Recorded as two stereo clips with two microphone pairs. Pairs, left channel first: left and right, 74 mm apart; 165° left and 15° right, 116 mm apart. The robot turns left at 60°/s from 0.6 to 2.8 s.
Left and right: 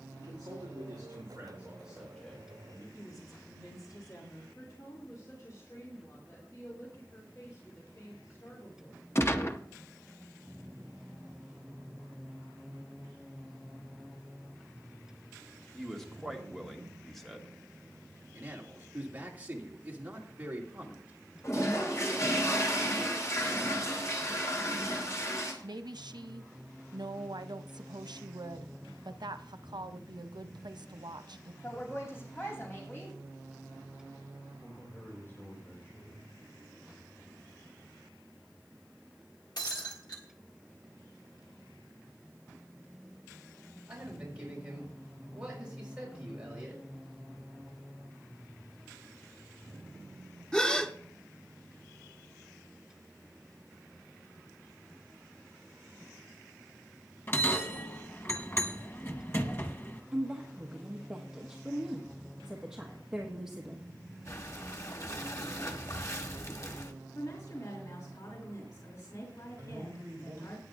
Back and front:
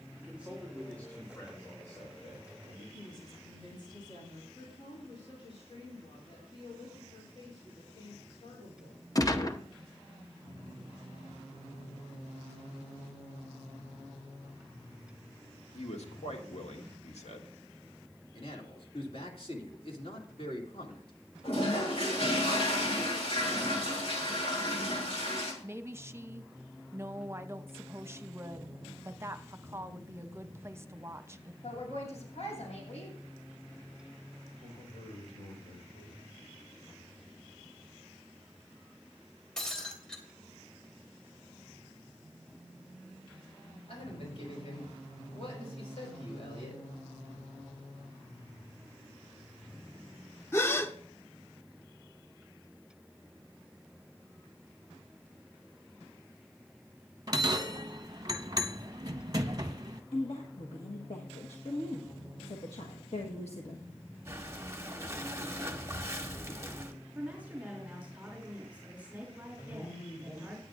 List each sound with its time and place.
0.2 s a man speaking: 95° right, 3.5 m; by 2.8 s 135° left, 3.5 m
2.9 s a woman speaking: 120° left, 5.5 m
4.5 s a woman speaking: 130° left, 3 m
9.2 s a gunshot: 120° left, 0.8 m
15.7 s a man speaking: 175° left, 1.8 m
18.3 s a man speaking: 160° right, 2.5 m
21.4 s a toilet flushing: 130° left, 3 m
25.6 s a woman speaking: 80° right, 0.7 m
31.6 s a woman speaking: 145° left, 7 m
34.6 s a man speaking: 145° left, 4.5 m
39.6 s breaking glass: 80° left, 2.5 m
43.9 s a man speaking: 165° right, 4.5 m
50.5 s a gasp: 155° left, 0.7 m
57.3 s a bell: 35° left, 1.0 m
60.1 s a woman speaking: 170° right, 1.4 m
64.2 s breathing: 50° left, 1.3 m
67.2 s a woman speaking: 60° left, 3 m
69.6 s a man speaking: 155° right, 7 m